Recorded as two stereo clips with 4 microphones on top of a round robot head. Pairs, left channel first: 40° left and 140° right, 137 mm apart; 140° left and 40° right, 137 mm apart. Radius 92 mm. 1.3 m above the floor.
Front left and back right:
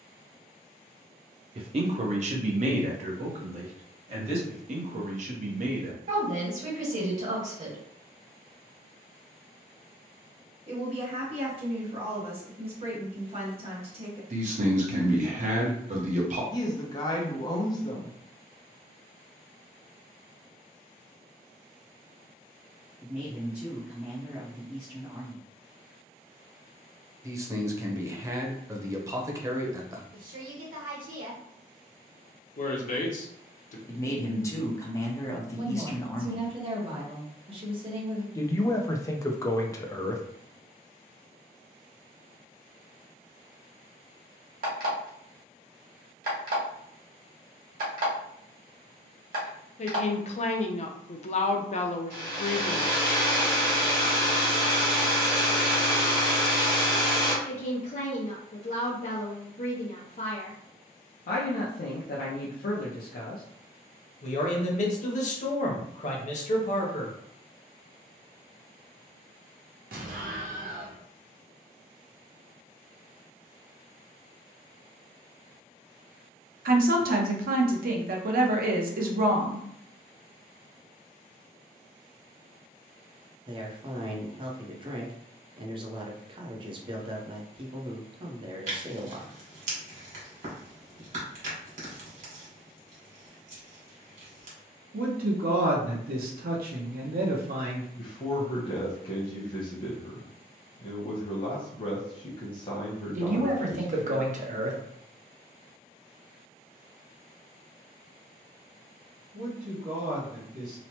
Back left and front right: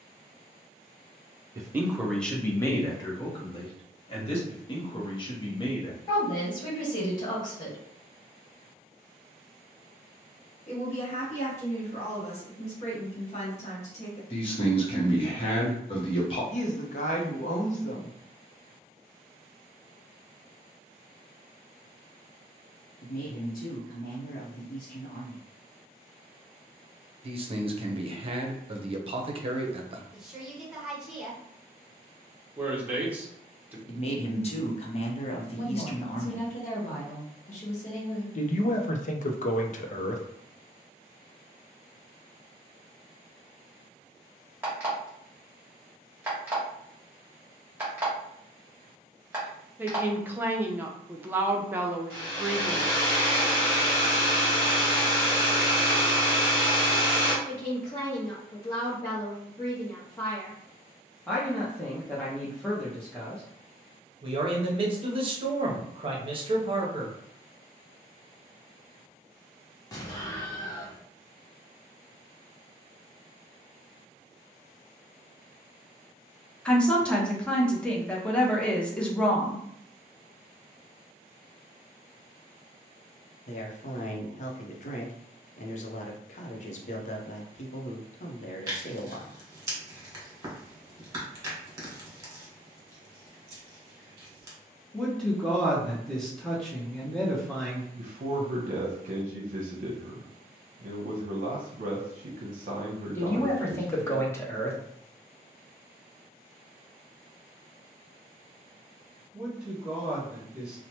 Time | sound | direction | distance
1.6 | a man speaking | 100° right | 0.6 m
4.5 | a man speaking | 165° right | 0.8 m
6.1 | a woman speaking | 165° right | 1.6 m
10.7 | a woman speaking | 175° left | 1.3 m
14.3 | a man speaking | 170° right | 1.0 m
16.5 | a woman speaking | 105° left | 0.6 m
23.0 | a man speaking | 155° left | 0.7 m
27.2 | a man speaking | 75° right | 0.7 m
30.1 | a woman speaking | 125° right | 1.2 m
32.6 | a man speaking | 35° left | 0.8 m
33.9 | a man speaking | 105° left | 0.8 m
35.6 | a woman speaking | 170° left | 1.1 m
38.4 | a man speaking | 110° left | 0.5 m
44.6 | an alarm clock | 120° right | 1.1 m
49.8 | a woman speaking | 30° left | 0.6 m
52.1 | a hair dryer | 175° right | 1.5 m
57.5 | a woman speaking | 70° left | 0.7 m
61.3 | a man speaking | 60° left | 0.5 m
64.2 | a man speaking | 10° left | 0.8 m
69.9 | an explosion | 155° right | 0.6 m
76.7 | a woman speaking | 140° right | 0.7 m
83.5 | a man speaking | 170° left | 0.7 m
88.7 | tearing paper | 105° right | 1.3 m
94.9 | a man speaking | 135° right | 0.6 m
98.0 | a man speaking | 10° right | 0.7 m
103.2 | a man speaking | 155° right | 0.8 m
109.3 | a man speaking | 120° right | 1.3 m